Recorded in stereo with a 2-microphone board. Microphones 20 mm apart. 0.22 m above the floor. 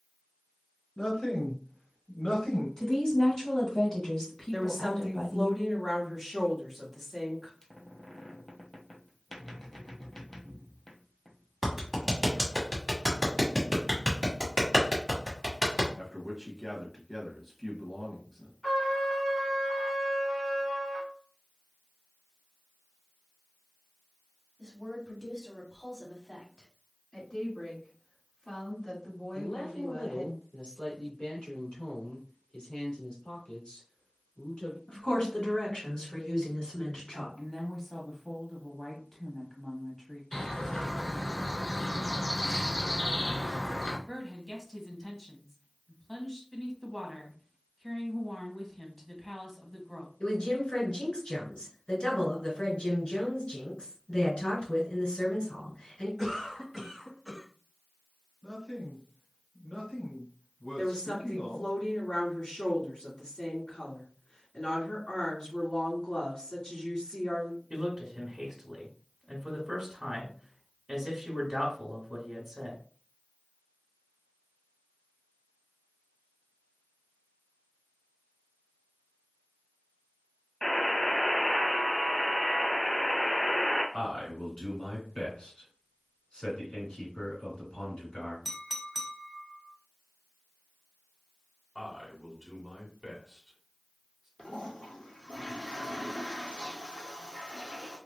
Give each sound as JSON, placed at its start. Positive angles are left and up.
{"t": 1.0, "sound": "a man speaking", "side_deg": 50, "distance_m": 2.5}
{"t": 2.8, "sound": "a woman speaking", "side_deg": 35, "distance_m": 2.0}
{"t": 4.5, "sound": "a woman speaking", "side_deg": 5, "distance_m": 1.7}
{"t": 7.6, "sound": "a squeak", "side_deg": 25, "distance_m": 1.4}
{"t": 11.6, "sound": "a clap", "side_deg": -15, "distance_m": 1.5}
{"t": 16.0, "sound": "a man speaking", "side_deg": 10, "distance_m": 1.1}
{"t": 18.6, "sound": "a trumpet", "side_deg": 35, "distance_m": 1.8}
{"t": 24.6, "sound": "a woman speaking", "side_deg": 25, "distance_m": 1.6}
{"t": 27.1, "sound": "a woman speaking", "side_deg": 40, "distance_m": 2.0}
{"t": 29.3, "sound": "a woman speaking", "side_deg": 60, "distance_m": 2.0}
{"t": 34.9, "sound": "a woman speaking", "side_deg": 45, "distance_m": 2.0}
{"t": 37.4, "sound": "a woman speaking", "side_deg": 15, "distance_m": 1.0}
{"t": 40.3, "sound": "a bird", "side_deg": 30, "distance_m": 1.4}
{"t": 44.1, "sound": "a woman speaking", "side_deg": 15, "distance_m": 1.1}
{"t": 50.2, "sound": "a woman speaking", "side_deg": 55, "distance_m": 2.5}
{"t": 56.2, "sound": "a cough", "side_deg": 20, "distance_m": 1.5}
{"t": 58.4, "sound": "a man speaking", "side_deg": 50, "distance_m": 2.5}
{"t": 60.8, "sound": "a woman speaking", "side_deg": 45, "distance_m": 2.5}
{"t": 67.7, "sound": "a man speaking", "side_deg": -25, "distance_m": 1.2}
{"t": 80.6, "sound": "a buzzer", "side_deg": 20, "distance_m": 1.1}
{"t": 83.9, "sound": "a man speaking", "side_deg": 50, "distance_m": 2.5}
{"t": 88.5, "sound": "a clink", "side_deg": 0, "distance_m": 0.6}
{"t": 91.8, "sound": "a man speaking", "side_deg": -20, "distance_m": 1.8}
{"t": 94.4, "sound": "a toilet flushing", "side_deg": 70, "distance_m": 2.0}